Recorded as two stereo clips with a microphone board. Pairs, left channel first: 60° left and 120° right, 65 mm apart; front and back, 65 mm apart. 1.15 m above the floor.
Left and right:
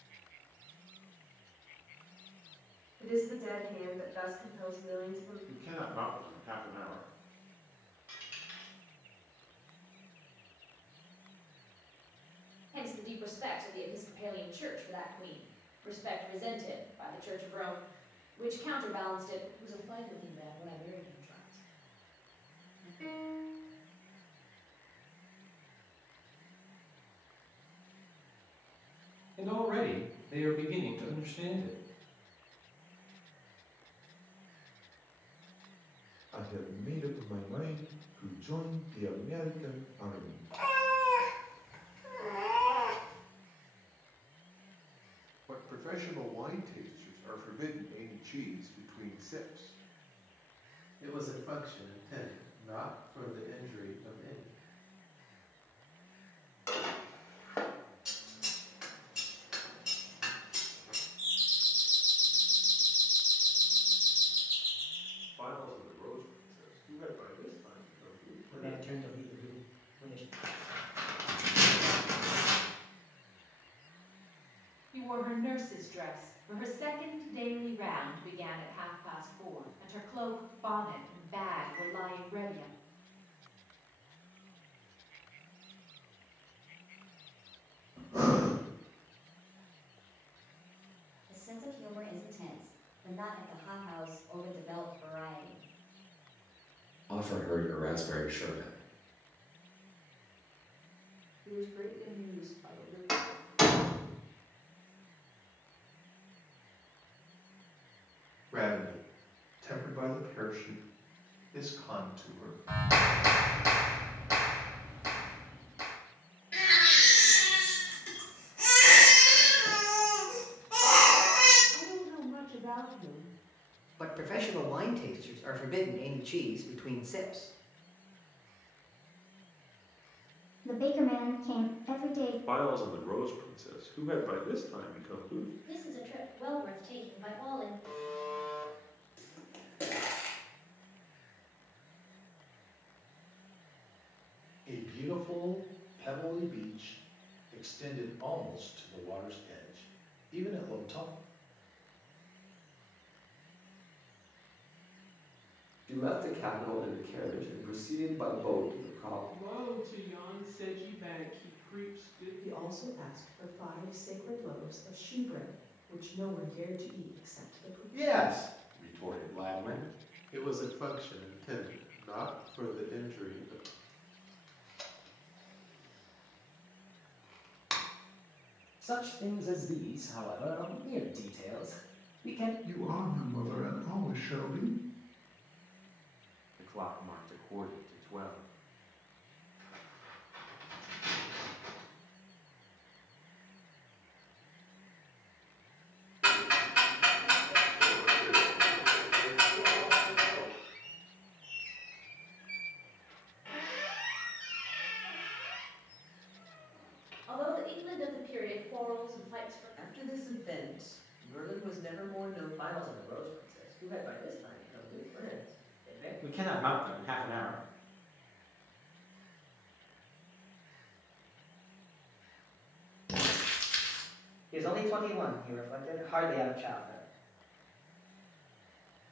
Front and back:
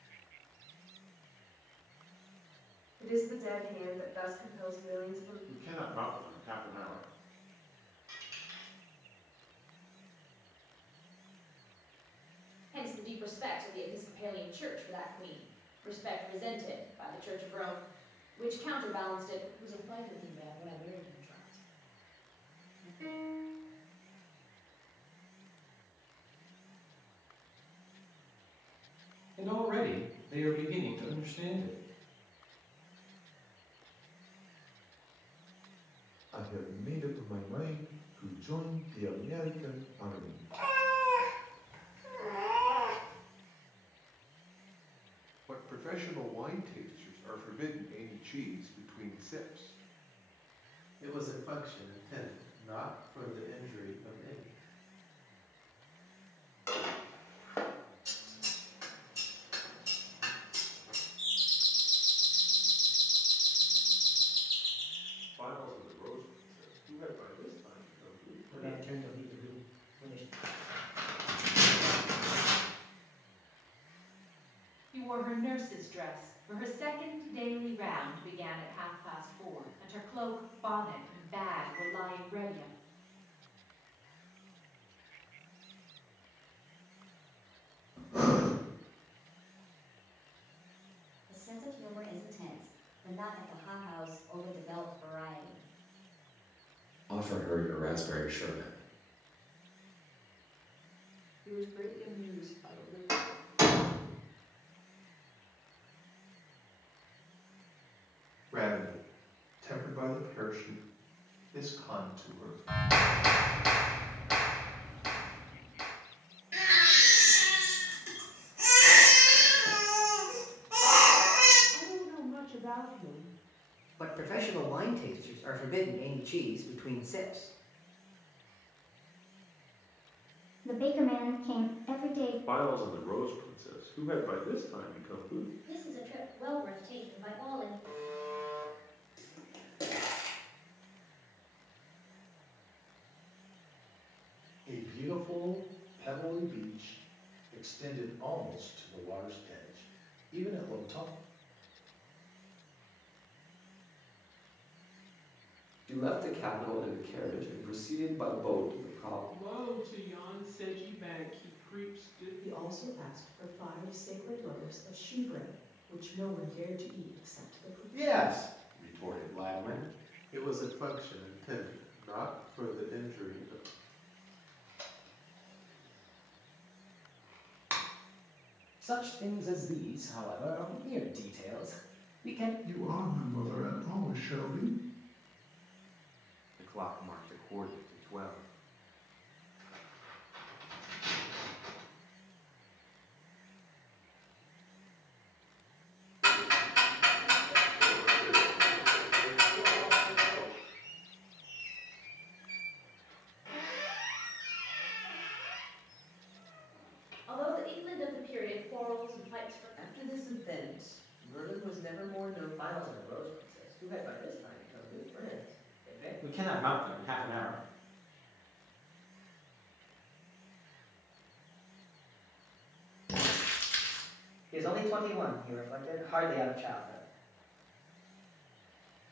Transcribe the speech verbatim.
It is the dead hand that thus compels millions of... You cannot drop it in half an hour. Hence the deep respect of the Episcopalian Church for that queen. Respect resented by the Church of Rome, which counterbalanced it. It was a fight with you, Van, when I married you, Charles. And already they are beginning to understand it. I have made up my mind to join the American Army. But professional wine tasters are forbidden any cheese between sips. It was a function intended not for the injury of any. Files of the Rose Princess, who had by this time become really pretty. We're gonna turn the Beetaloo when it's... He wore her nurse's dress, for her second daily round began at half past four, and her cloak, bonnet, and bag were lying ready. The sense of humor is intense, but not at the hot house over the belt variety. Offer her your raspberry sherbet. He was greatly amused by Olivia. Gravity, tempered by the parachute, is contour. I don't know much about him. But professional wine tasters are forbidden any cheese between sips. The baker man came every day. Files on the Rose Princess, who had by this time become food. This is a trip well worth taking by all in... A beautiful, pebbly beach extended almost to the water's edge, even at low tide. She left the capital in a carriage and proceeded by boat to the province. Lo, to yon sedgy bank he creeps. He also asked for five sacred loaves of shew bread, which no one dared to eat except the priest. Yes, retorted Latimer. It was a function intended not for the injury of... Such things as these, however, are mere details. We can... You are my mother and always shall be. The clock marked a quarter to twelve. Although the England of the period quarrels and fights for... After this event, Merlin was never more known. Files on the Rose Princess, who had by this time become good friends. We cannot mount them in half an hour. He was only twenty-one, he reflected, hardly out of childhood.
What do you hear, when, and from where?
3.0 s a woman speaking: 175° left, 1.6 m
5.5 s a man speaking: 155° right, 0.6 m
8.1 s a dropped coin: 175° right, 0.9 m
12.7 s a woman speaking: 120° right, 1.5 m
19.6 s a man speaking: 105° right, 1.5 m
23.0 s a piano: 170° left, 1.3 m
29.4 s a man speaking: 170° right, 1.5 m
36.3 s a man speaking: 175° right, 1.8 m
40.5 s a cat meowing: 140° left, 1.0 m
45.5 s a man speaking: 105° right, 0.6 m
51.0 s a man speaking: 140° right, 1.7 m
56.7 s dishes clattering: 30° left, 0.6 m
58.0 s scissors: 165° left, 1.2 m
61.2 s a doorbell: 80° right, 0.8 m
65.4 s a man speaking: 170° right, 1.3 m
68.5 s a man speaking: 130° left, 0.9 m
70.3 s tearing paper: 150° right, 0.5 m
74.9 s a woman speaking: 125° right, 1.2 m
81.6 s a microwave: 170° right, 1.9 m
88.0 s breathing: 110° right, 1.6 m
91.3 s a woman speaking: 170° right, 1.7 m
97.1 s a man speaking: 60° left, 0.7 m
101.5 s a woman speaking: 90° right, 0.7 m
103.1 s a door slam: 145° left, 0.9 m
108.5 s a man speaking: 165° left, 1.5 m
112.7 s a clap: 85° right, 1.0 m
116.5 s a baby crying: 130° left, 1.0 m
121.7 s a woman speaking: 100° right, 1.2 m
124.0 s a man speaking: 20° right, 0.6 m
130.7 s a woman speaking: 50° left, 0.6 m
132.5 s a man speaking: 25° right, 0.5 m
135.7 s a woman speaking: 135° left, 1.4 m
137.8 s a buzzer: 135° left, 0.5 m
139.2 s a pop: straight ahead, 0.6 m
144.7 s a man speaking: 160° left, 1.2 m
155.9 s a man speaking: 85° right, 1.0 m
159.3 s a woman speaking: 85° right, 1.1 m
162.4 s a woman speaking: 165° right, 2.0 m
167.9 s a man speaking: 155° right, 0.7 m
170.3 s a man speaking: 150° left, 0.8 m
173.7 s tape being pulled: 155° left, 0.6 m
178.8 s a man speaking: 100° left, 0.6 m
182.6 s a man speaking: 175° right, 1.6 m
186.6 s a man speaking: 125° right, 0.5 m
189.6 s tearing paper: 165° right, 1.8 m
196.2 s ticking: 175° left, 1.5 m
200.5 s a squeak: 5° right, 0.7 m
207.3 s a woman speaking: 80° right, 0.9 m
209.8 s a woman speaking: 20° right, 1.0 m
212.6 s a man speaking: 140° right, 0.9 m
216.2 s a man speaking: 160° right, 0.6 m
223.1 s crumpling: 15° left, 0.6 m
224.5 s a man speaking: 175° right, 1.6 m